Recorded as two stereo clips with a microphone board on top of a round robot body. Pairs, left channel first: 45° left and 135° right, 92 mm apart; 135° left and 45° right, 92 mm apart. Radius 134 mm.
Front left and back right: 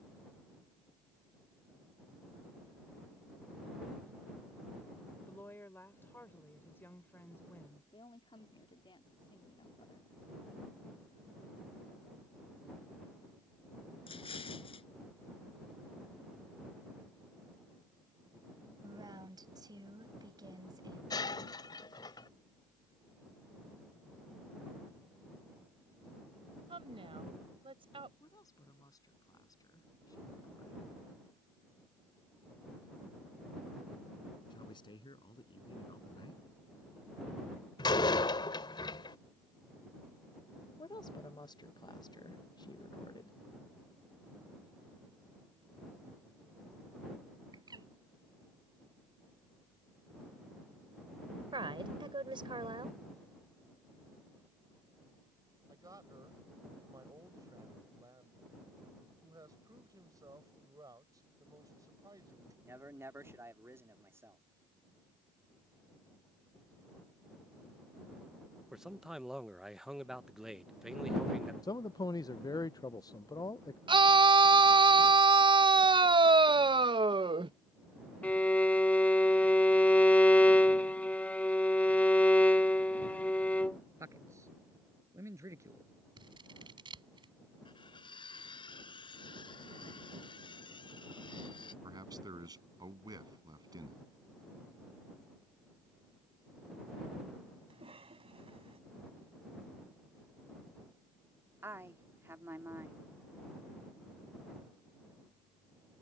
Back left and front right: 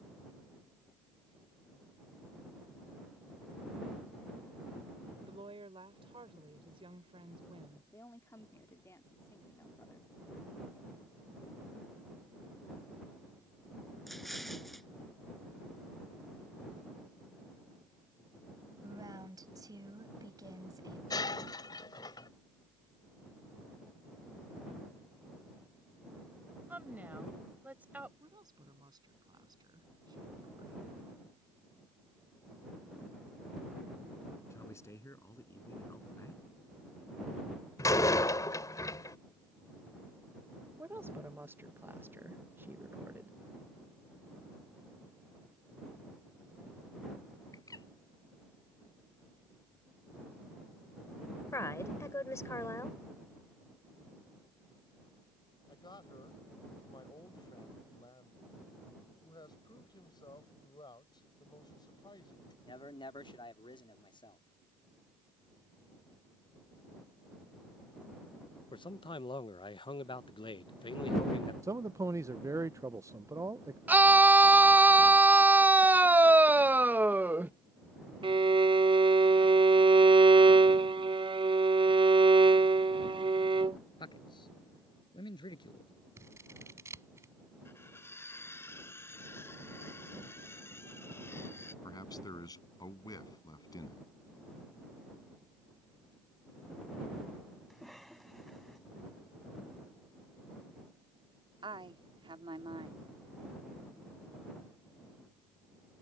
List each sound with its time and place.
5.3 s a woman speaking: 25° right
7.9 s a woman speaking: 75° left
14.1 s an explosion: 45° left
18.8 s a woman speaking: 90° right
21.1 s breaking glass: 90° left
26.7 s a woman speaking: 115° right
28.2 s a woman speaking: 5° right
34.5 s a man speaking: 75° left
37.8 s a door slam: 80° left
40.8 s a woman speaking: 20° left
47.5 s a bird: 175° right
51.5 s a woman speaking: 165° right
55.7 s a man speaking: 175° left
62.6 s a man speaking: 165° left
68.7 s a man speaking: 140° left
71.6 s a man speaking: 5° left
73.9 s a scream: 115° right
78.2 s a violin: 30° right
84.0 s a man speaking: 170° left
86.2 s scissors: 105° right
87.7 s cutlery clinking: 70° left
91.8 s a man speaking: straight behind
97.7 s a cough: 135° right
101.6 s a woman speaking: 70° right